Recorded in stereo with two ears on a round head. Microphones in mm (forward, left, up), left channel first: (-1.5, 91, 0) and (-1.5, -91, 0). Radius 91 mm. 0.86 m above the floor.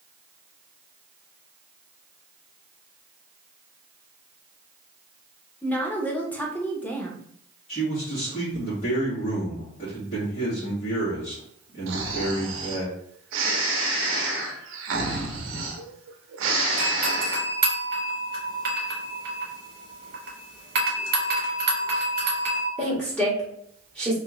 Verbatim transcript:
Not a little tuppenny damn. She was to sleep in the very room that had been his and Vera's, in the very bed. Thanks, Dick. She's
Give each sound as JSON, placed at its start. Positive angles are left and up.
{"t": 5.6, "sound": "a woman speaking", "side_deg": 10, "distance_m": 0.7}
{"t": 7.7, "sound": "a man speaking", "side_deg": 35, "distance_m": 1.4}
{"t": 11.9, "sound": "snoring", "side_deg": -65, "distance_m": 0.7}
{"t": 16.8, "sound": "a doorbell", "side_deg": -50, "distance_m": 1.3}
{"t": 22.8, "sound": "a woman speaking", "side_deg": 5, "distance_m": 1.5}